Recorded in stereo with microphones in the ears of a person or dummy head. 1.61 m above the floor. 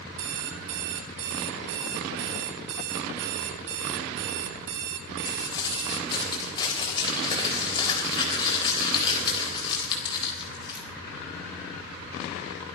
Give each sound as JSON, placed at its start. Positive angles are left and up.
{"t": 0.2, "sound": "an alarm clock", "side_deg": -60, "distance_m": 1.9}
{"t": 5.2, "sound": "crumpling", "side_deg": 25, "distance_m": 4.0}